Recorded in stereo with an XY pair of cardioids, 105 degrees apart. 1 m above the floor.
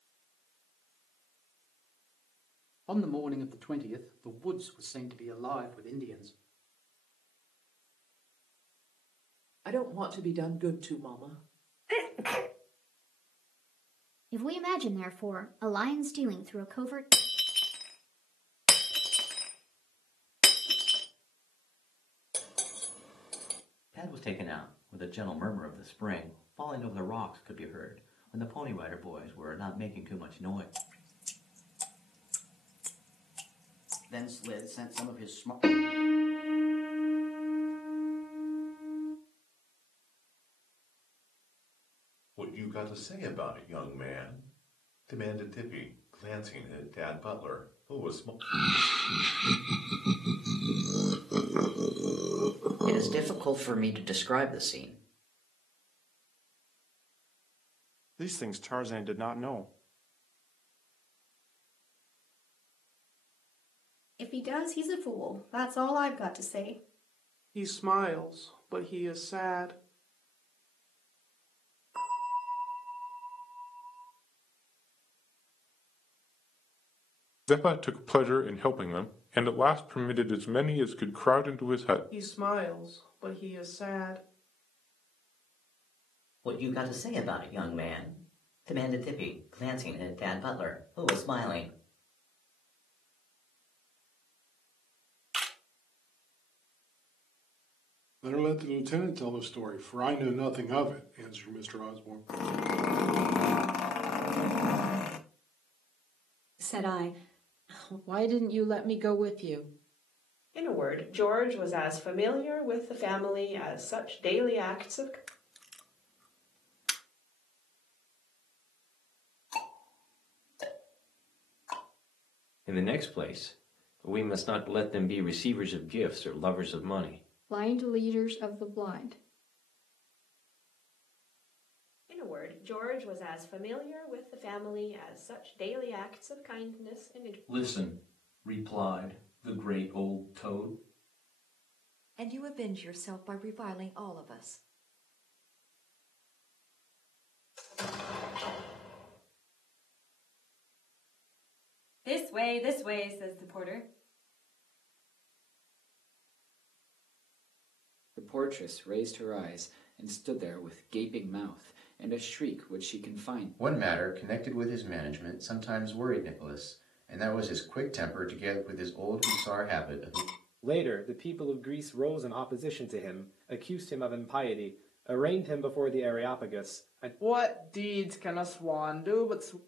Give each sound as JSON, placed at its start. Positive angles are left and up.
{"t": 2.9, "sound": "a man speaking", "azimuth_deg": 20, "distance_m": 0.9}
{"t": 9.7, "sound": "a woman speaking", "azimuth_deg": -70, "distance_m": 1.3}
{"t": 11.9, "sound": "a sneeze", "azimuth_deg": -10, "distance_m": 0.9}
{"t": 14.3, "sound": "a woman speaking", "azimuth_deg": -45, "distance_m": 0.7}
{"t": 17.1, "sound": "breaking glass", "azimuth_deg": 30, "distance_m": 0.9}
{"t": 22.3, "sound": "cutlery clinking", "azimuth_deg": -5, "distance_m": 1.0}
{"t": 23.9, "sound": "a man speaking", "azimuth_deg": 45, "distance_m": 1.5}
{"t": 30.8, "sound": "dripping", "azimuth_deg": 20, "distance_m": 0.7}
{"t": 34.1, "sound": "a man speaking", "azimuth_deg": 50, "distance_m": 1.7}
{"t": 35.6, "sound": "a piano", "azimuth_deg": 15, "distance_m": 0.7}
{"t": 42.4, "sound": "a man speaking", "azimuth_deg": 65, "distance_m": 1.8}
{"t": 48.4, "sound": "laughter", "azimuth_deg": -10, "distance_m": 0.6}
{"t": 52.9, "sound": "a man speaking", "azimuth_deg": -45, "distance_m": 1.3}
{"t": 58.2, "sound": "a man speaking", "azimuth_deg": -15, "distance_m": 0.6}
{"t": 64.2, "sound": "a woman speaking", "azimuth_deg": 65, "distance_m": 1.2}
{"t": 67.5, "sound": "a woman speaking", "azimuth_deg": -25, "distance_m": 1.0}
{"t": 72.0, "sound": "a bell", "azimuth_deg": -45, "distance_m": 1.5}
{"t": 77.5, "sound": "a man speaking", "azimuth_deg": 25, "distance_m": 0.6}
{"t": 82.1, "sound": "a woman speaking", "azimuth_deg": 60, "distance_m": 1.6}
{"t": 86.5, "sound": "a man speaking", "azimuth_deg": 65, "distance_m": 1.9}
{"t": 91.1, "sound": "crushing", "azimuth_deg": -30, "distance_m": 0.9}
{"t": 95.3, "sound": "a camera shutter", "azimuth_deg": -25, "distance_m": 1.0}
{"t": 98.2, "sound": "a man speaking", "azimuth_deg": -50, "distance_m": 1.2}
{"t": 102.3, "sound": "a zipper", "azimuth_deg": 65, "distance_m": 0.9}
{"t": 106.6, "sound": "a woman speaking", "azimuth_deg": -55, "distance_m": 1.3}
{"t": 108.1, "sound": "a woman speaking", "azimuth_deg": -65, "distance_m": 0.8}
{"t": 110.5, "sound": "a woman speaking", "azimuth_deg": 65, "distance_m": 1.8}
{"t": 115.3, "sound": "a camera shutter", "azimuth_deg": 0, "distance_m": 0.7}
{"t": 119.5, "sound": "ticking", "azimuth_deg": 70, "distance_m": 2.5}
{"t": 122.7, "sound": "a man speaking", "azimuth_deg": 70, "distance_m": 0.9}
{"t": 127.5, "sound": "a woman speaking", "azimuth_deg": 70, "distance_m": 0.8}
{"t": 132.1, "sound": "a woman speaking", "azimuth_deg": 60, "distance_m": 1.6}
{"t": 137.5, "sound": "a man speaking", "azimuth_deg": 65, "distance_m": 2.0}
{"t": 142.2, "sound": "a woman speaking", "azimuth_deg": -40, "distance_m": 1.3}
{"t": 147.6, "sound": "an explosion", "azimuth_deg": 50, "distance_m": 1.3}
{"t": 152.1, "sound": "a woman speaking", "azimuth_deg": 60, "distance_m": 1.8}
{"t": 158.2, "sound": "a man speaking", "azimuth_deg": -60, "distance_m": 1.1}
{"t": 163.6, "sound": "a man speaking", "azimuth_deg": -60, "distance_m": 1.8}
{"t": 169.2, "sound": "cutlery clinking", "azimuth_deg": 60, "distance_m": 0.6}
{"t": 170.6, "sound": "a man speaking", "azimuth_deg": -35, "distance_m": 0.6}
{"t": 177.2, "sound": "a woman speaking", "azimuth_deg": 25, "distance_m": 0.9}